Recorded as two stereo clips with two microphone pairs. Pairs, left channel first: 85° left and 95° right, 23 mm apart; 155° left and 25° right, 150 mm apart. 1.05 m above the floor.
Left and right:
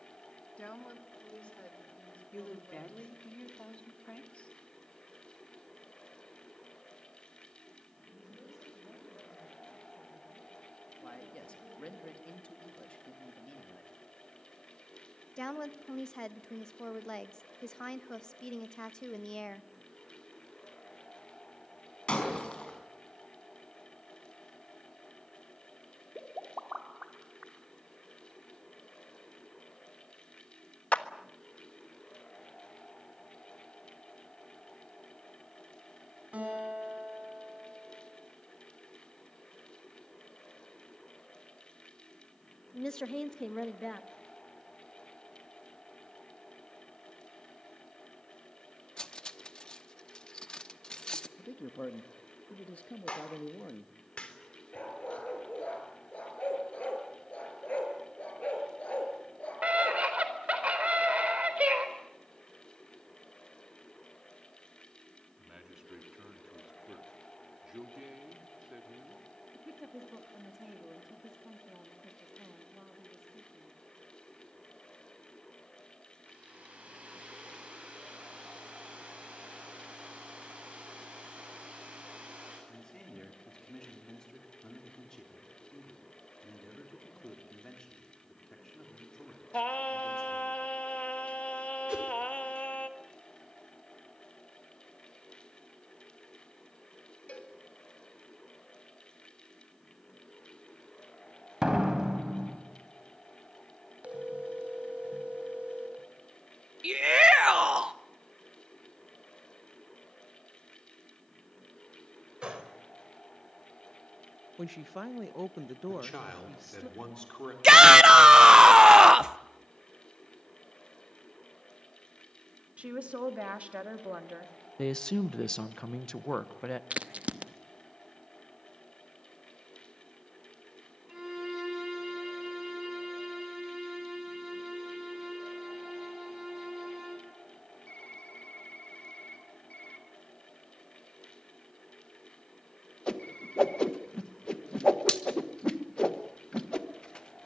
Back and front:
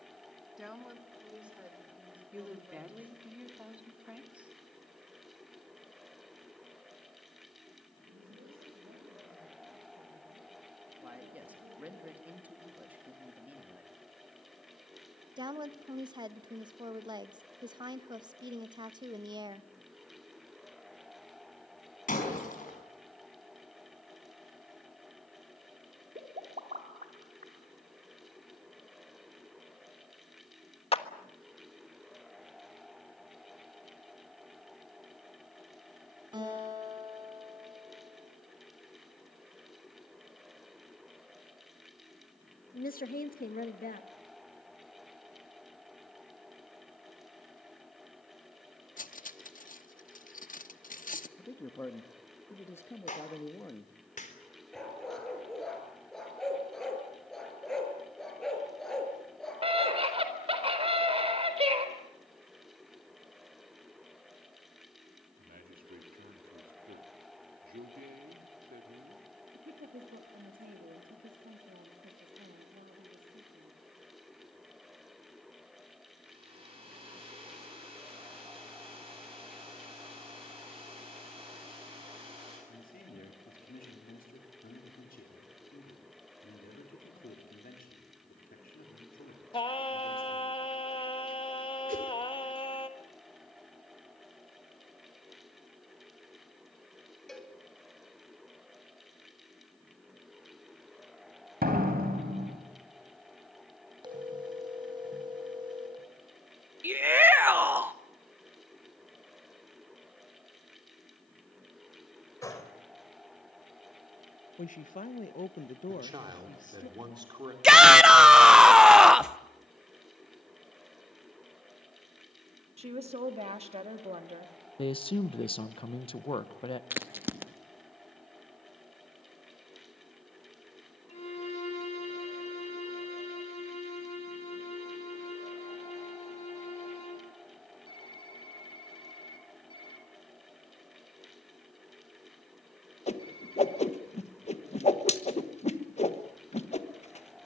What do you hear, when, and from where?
0.6 s a woman speaking: 65° left, 2 m; by 3.1 s 55° left, 5.5 m
2.3 s a woman speaking: 55° left, 2 m
8.1 s a woman speaking: 10° right, 5.5 m
11.0 s a man speaking: 55° left, 2 m
15.4 s a woman speaking: 35° left, 0.9 m
22.1 s breaking glass: 130° left, 5.5 m
26.1 s a pop: 10° right, 3.5 m
30.9 s a clap: 105° left, 1.3 m
36.3 s a guitar: 85° right, 8 m
42.7 s a woman speaking: 150° left, 1.4 m
49.0 s cutlery clinking: 140° left, 0.9 m
51.4 s a man speaking: 80° left, 1.1 m
53.1 s a clap: 125° left, 3 m
54.7 s a dog barking: 70° left, 5.5 m
59.6 s a scream: 75° right, 4 m
65.4 s a man speaking: 30° right, 2 m
69.5 s a woman speaking: 10° right, 2.5 m
76.2 s a hair dryer: 75° right, 9.5 m
82.7 s a man speaking: 150° left, 3.5 m
89.5 s singing: 100° left, 1.6 m
91.9 s a whoosh: 45° right, 2.5 m
97.3 s a cowbell: 65° left, 3 m
101.6 s a door slam: 30° right, 4 m
104.0 s a phone ringing: 85° right, 4 m
106.8 s a shout: 90° right, 0.9 m
112.4 s a gunshot: 135° right, 2.5 m
114.6 s a woman speaking: straight behind, 0.5 m
115.9 s a man speaking: 35° left, 3.5 m
117.6 s a shout: 105° right, 0.7 m
122.8 s a woman speaking: 70° right, 1.8 m
124.8 s a man speaking: 125° left, 0.9 m
126.9 s a crack: 100° right, 0.9 m
131.1 s a violin: 160° right, 9 m
137.9 s typing on a keyboard: 100° left, 2.5 m
143.1 s a whoosh: 130° left, 1.3 m